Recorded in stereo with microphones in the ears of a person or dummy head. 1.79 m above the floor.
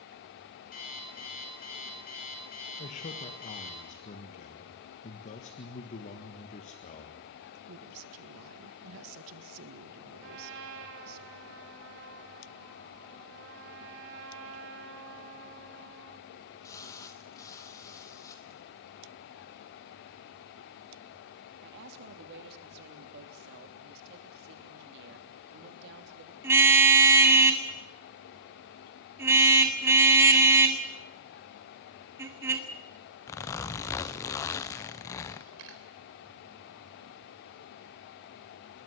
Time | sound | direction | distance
0.7 | an alarm clock | 45° left (ahead or behind) | 7 m
2.8 | a man speaking | 40° left (ahead or behind) | 1.7 m
7.7 | a woman speaking | 75° right (ahead or behind) | 2.0 m
10.2 | a trumpet | 60° right (ahead or behind) | 3 m
16.4 | a splash | 20° left (ahead or behind) | 2.5 m
21.6 | a woman speaking | 60° right (ahead or behind) | 3 m
26.4 | a car horn | 15° right (ahead or behind) | 2.5 m
33.3 | a zipper | 15° left (ahead or behind) | 0.7 m
35.5 | cutlery clinking | 65° right (ahead or behind) | 4 m